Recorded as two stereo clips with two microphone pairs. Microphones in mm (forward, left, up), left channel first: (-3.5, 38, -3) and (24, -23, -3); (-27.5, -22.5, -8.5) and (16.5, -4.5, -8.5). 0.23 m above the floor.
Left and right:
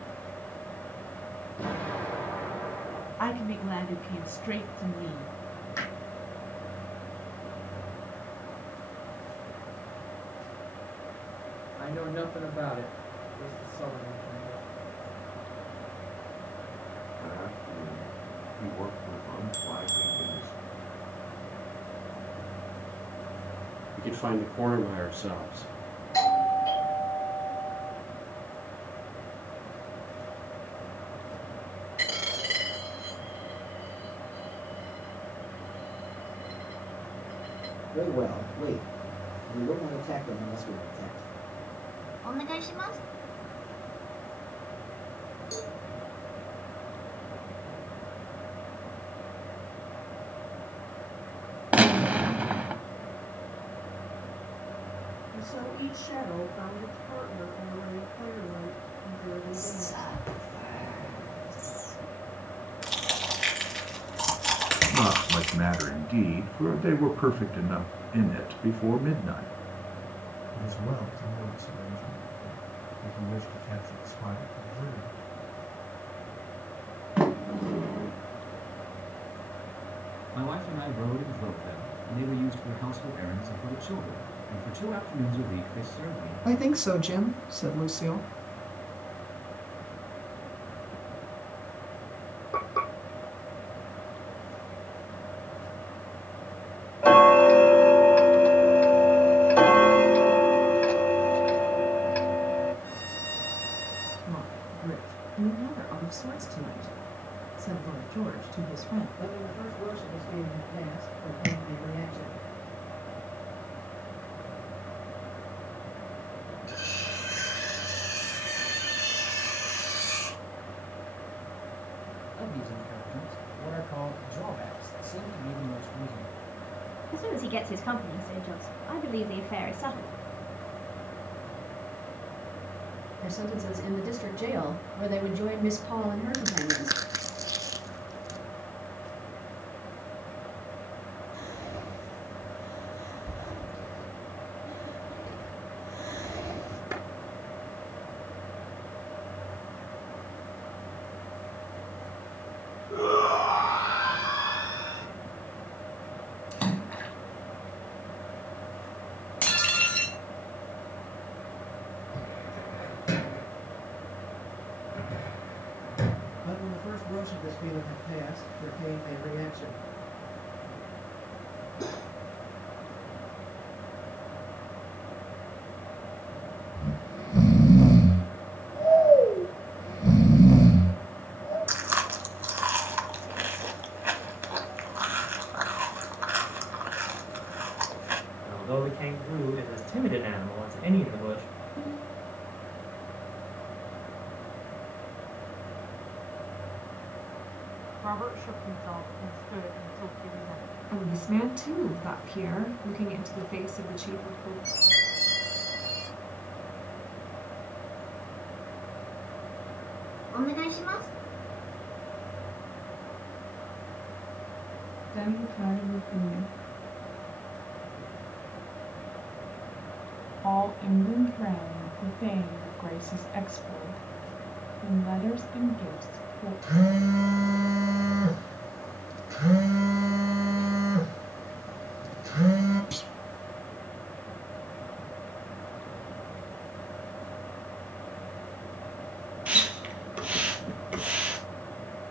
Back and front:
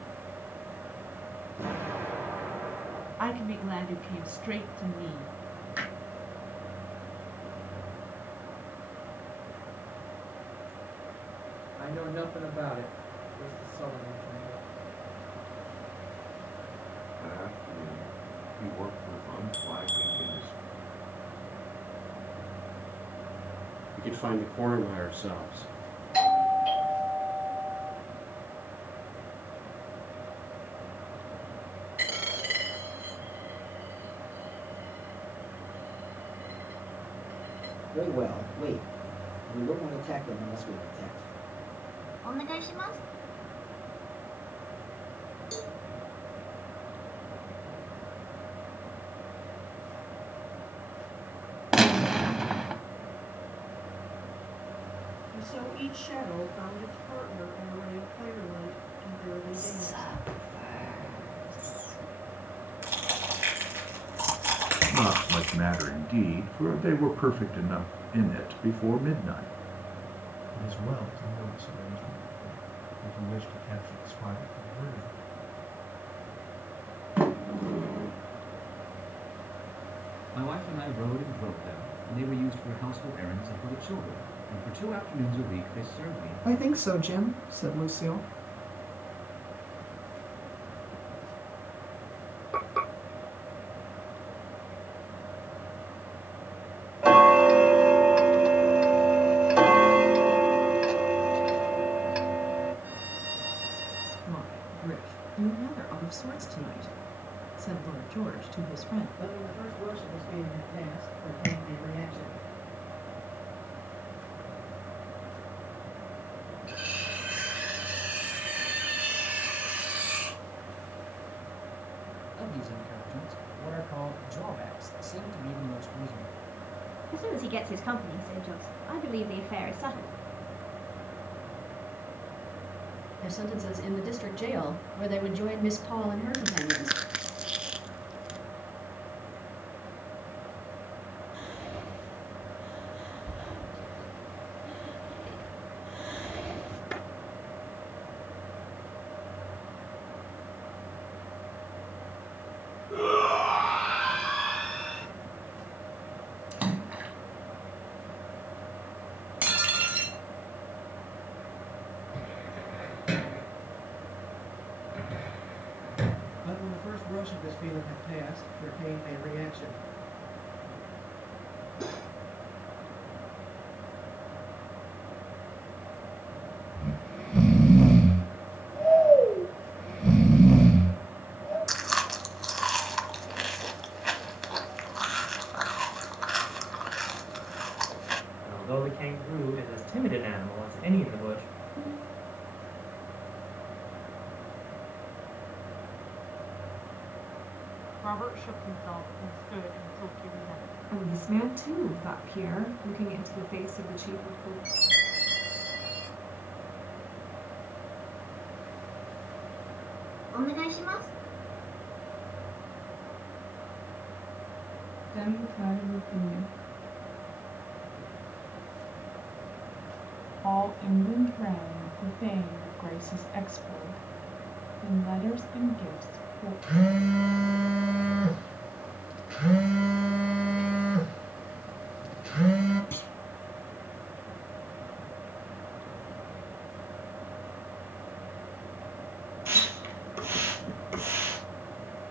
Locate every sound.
1.6 s an explosion: 50° left, 4 m
3.2 s a woman speaking: 70° left, 2 m
5.8 s hammering: 75° left, 3.5 m
11.8 s a woman speaking: 55° left, 3.5 m
17.2 s a man speaking: 75° left, 6.5 m
19.5 s a bell: 145° left, 0.7 m
24.0 s a man speaking: 20° right, 3 m
26.1 s a doorbell: 90° left, 7 m
32.0 s a dropped coin: 15° right, 3.5 m
37.9 s a man speaking: 105° left, 6.5 m
42.2 s a woman speaking: 175° left, 1.2 m
45.5 s a cowbell: 130° left, 3 m
51.7 s a gunshot: 40° right, 0.7 m
55.3 s a woman speaking: 125° left, 5.5 m
59.5 s whispering: 70° left, 5.5 m
62.8 s crushing: 30° left, 3.5 m
64.9 s a man speaking: 10° right, 2 m
70.5 s a man speaking: 80° left, 8 m
77.2 s a sliding door: 5° right, 1.9 m
80.3 s a man speaking: 30° right, 4 m
86.5 s a woman speaking: 10° left, 1.8 m
92.5 s frying: 115° left, 4.5 m
97.0 s ticking: 70° left, 0.9 m
102.8 s a violin: 60° left, 1.5 m
104.3 s a woman speaking: 70° right, 2.5 m
109.2 s a man speaking: 80° left, 3.5 m
111.5 s tapping: 130° right, 1.8 m
116.7 s cutlery clinking: 75° left, 2.5 m
122.4 s a man speaking: 110° left, 1.2 m
127.1 s a woman speaking: 65° left, 2.0 m
133.2 s a woman speaking: 75° right, 2 m
136.3 s a crack: 45° right, 0.5 m
141.3 s whispering: 95° left, 7 m
146.9 s a clap: 100° right, 3 m
152.9 s a shout: 120° left, 6.5 m
156.5 s a splash: 60° left, 0.6 m
159.4 s dishes clattering: 55° left, 1.3 m
162.1 s a cupboard door: 95° left, 2.5 m
166.4 s a man speaking: 140° left, 3.5 m
171.8 s cutlery clinking: 120° left, 5.5 m
176.8 s snoring: 130° left, 1.6 m
181.7 s chewing: 75° right, 0.9 m
188.4 s a man speaking: 25° right, 4 m
191.8 s a ringtone: 60° left, 5 m
198.0 s a woman speaking: 100° right, 1.5 m
200.9 s a woman speaking: straight ahead, 2 m
204.7 s a chime: 80° left, 6 m
210.3 s a woman speaking: 55° left, 3.5 m
215.1 s a woman speaking: 55° left, 5 m
220.4 s a woman speaking: 170° left, 1.8 m
226.6 s a phone buzzing: 40° right, 2 m
232.9 s a clunk: 155° right, 0.7 m
239.5 s a splash: straight ahead, 2 m